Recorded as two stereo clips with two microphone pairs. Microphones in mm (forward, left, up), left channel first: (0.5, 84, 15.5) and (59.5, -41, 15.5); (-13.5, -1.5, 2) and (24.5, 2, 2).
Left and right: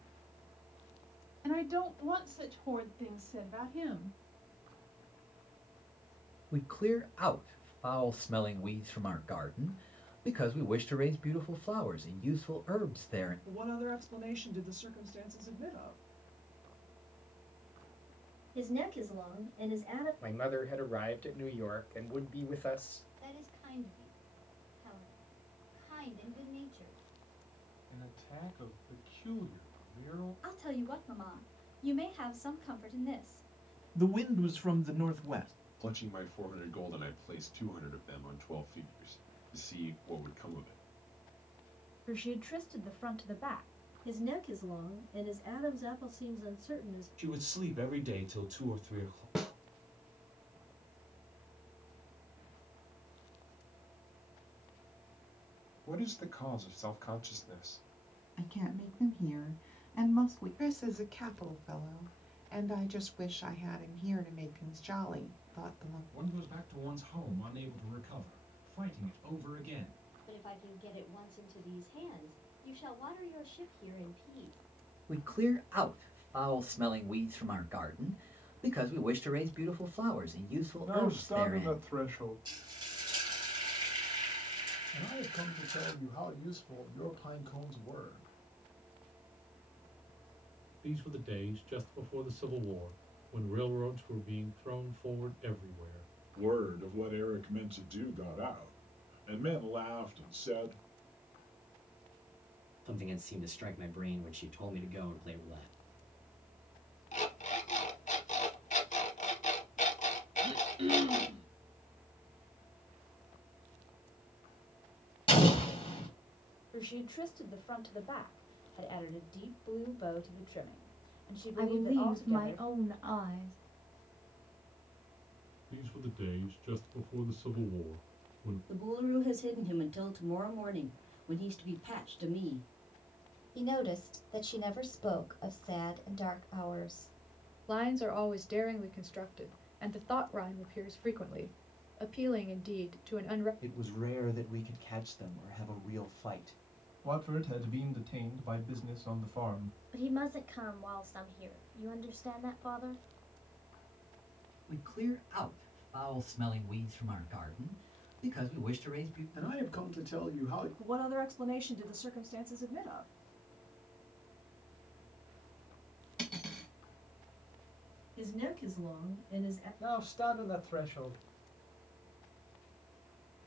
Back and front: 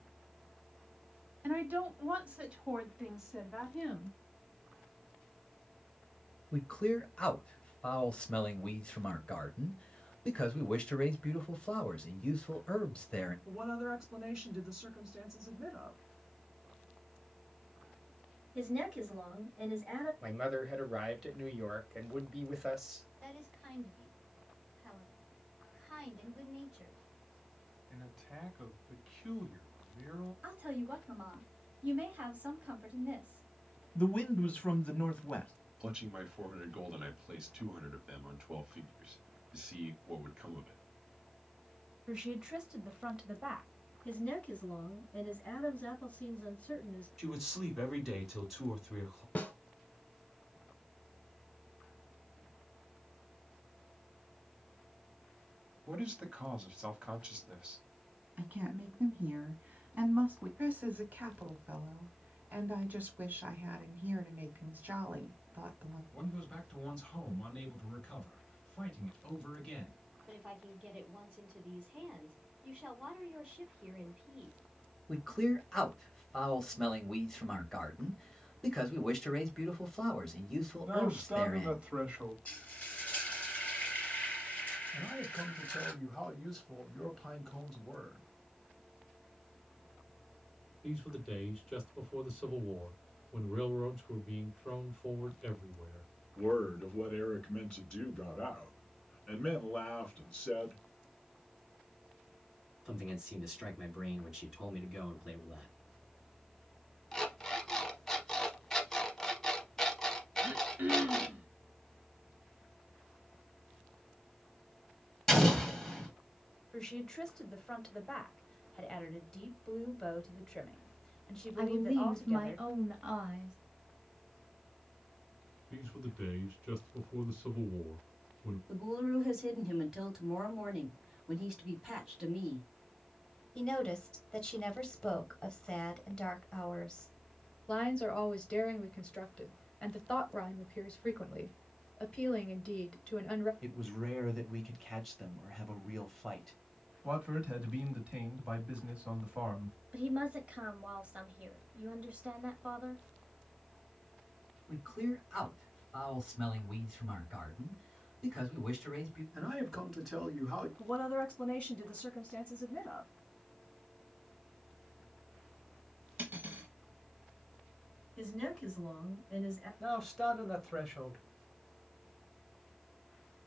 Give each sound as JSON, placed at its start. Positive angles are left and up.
{"t": 1.4, "sound": "a woman speaking", "azimuth_deg": 0, "distance_m": 1.4}
{"t": 6.5, "sound": "a man speaking", "azimuth_deg": 180, "distance_m": 0.9}
{"t": 13.4, "sound": "a woman speaking", "azimuth_deg": -80, "distance_m": 2.5}
{"t": 18.6, "sound": "a woman speaking", "azimuth_deg": -70, "distance_m": 2.0}
{"t": 20.2, "sound": "a man speaking", "azimuth_deg": 70, "distance_m": 0.9}
{"t": 23.2, "sound": "a woman speaking", "azimuth_deg": -70, "distance_m": 1.9}
{"t": 27.9, "sound": "a man speaking", "azimuth_deg": 90, "distance_m": 1.6}
{"t": 30.4, "sound": "a woman speaking", "azimuth_deg": 25, "distance_m": 1.4}
{"t": 34.0, "sound": "a man speaking", "azimuth_deg": -130, "distance_m": 1.4}
{"t": 35.8, "sound": "a man speaking", "azimuth_deg": 65, "distance_m": 1.2}
{"t": 42.1, "sound": "a woman speaking", "azimuth_deg": 45, "distance_m": 1.0}
{"t": 44.0, "sound": "a woman speaking", "azimuth_deg": -125, "distance_m": 1.8}
{"t": 47.2, "sound": "a man speaking", "azimuth_deg": -85, "distance_m": 3.0}
{"t": 49.4, "sound": "a snare drum", "azimuth_deg": -150, "distance_m": 0.8}
{"t": 55.9, "sound": "a man speaking", "azimuth_deg": 60, "distance_m": 1.2}
{"t": 58.4, "sound": "a woman speaking", "azimuth_deg": 40, "distance_m": 1.9}
{"t": 60.6, "sound": "a woman speaking", "azimuth_deg": 25, "distance_m": 1.3}
{"t": 66.1, "sound": "a man speaking", "azimuth_deg": -100, "distance_m": 3.0}
{"t": 70.3, "sound": "a woman speaking", "azimuth_deg": 60, "distance_m": 2.0}
{"t": 75.1, "sound": "a man speaking", "azimuth_deg": -115, "distance_m": 1.1}
{"t": 80.8, "sound": "a man speaking", "azimuth_deg": -15, "distance_m": 1.3}
{"t": 82.5, "sound": "frying", "azimuth_deg": -115, "distance_m": 3.0}
{"t": 84.9, "sound": "a man speaking", "azimuth_deg": 100, "distance_m": 1.5}
{"t": 90.8, "sound": "a man speaking", "azimuth_deg": -95, "distance_m": 2.5}
{"t": 96.4, "sound": "a man speaking", "azimuth_deg": -105, "distance_m": 2.5}
{"t": 102.8, "sound": "a man speaking", "azimuth_deg": -85, "distance_m": 2.5}
{"t": 107.1, "sound": "an alarm clock", "azimuth_deg": 105, "distance_m": 0.8}
{"t": 110.4, "sound": "throat clearing", "azimuth_deg": -35, "distance_m": 1.0}
{"t": 115.3, "sound": "an explosion", "azimuth_deg": 100, "distance_m": 1.6}
{"t": 116.7, "sound": "a woman speaking", "azimuth_deg": 120, "distance_m": 1.0}
{"t": 121.6, "sound": "a woman speaking", "azimuth_deg": -35, "distance_m": 1.0}
{"t": 125.7, "sound": "a man speaking", "azimuth_deg": -95, "distance_m": 3.0}
{"t": 128.7, "sound": "a woman speaking", "azimuth_deg": -75, "distance_m": 1.7}
{"t": 133.6, "sound": "a woman speaking", "azimuth_deg": 130, "distance_m": 1.1}
{"t": 137.7, "sound": "a woman speaking", "azimuth_deg": -145, "distance_m": 1.0}
{"t": 143.6, "sound": "a man speaking", "azimuth_deg": 105, "distance_m": 1.1}
{"t": 147.0, "sound": "a man speaking", "azimuth_deg": -40, "distance_m": 1.7}
{"t": 149.9, "sound": "a woman speaking", "azimuth_deg": -5, "distance_m": 1.0}
{"t": 154.7, "sound": "a man speaking", "azimuth_deg": -90, "distance_m": 3.0}
{"t": 159.3, "sound": "a man speaking", "azimuth_deg": 90, "distance_m": 2.0}
{"t": 160.8, "sound": "a woman speaking", "azimuth_deg": -115, "distance_m": 2.5}
{"t": 166.2, "sound": "cutlery clinking", "azimuth_deg": 35, "distance_m": 1.5}
{"t": 168.2, "sound": "a woman speaking", "azimuth_deg": -105, "distance_m": 3.0}
{"t": 169.8, "sound": "a man speaking", "azimuth_deg": 100, "distance_m": 1.4}